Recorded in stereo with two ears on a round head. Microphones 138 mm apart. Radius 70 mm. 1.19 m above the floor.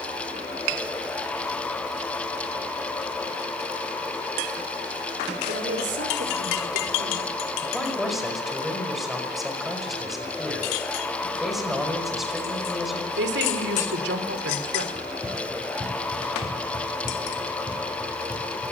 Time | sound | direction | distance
5.5 | a woman speaking | 80° right | 4.5 m
7.6 | a man speaking | centre (ahead or behind) | 5 m
13.2 | a woman speaking | 75° right (ahead or behind) | 3 m
14.9 | running footsteps | 40° right (ahead or behind) | 7 m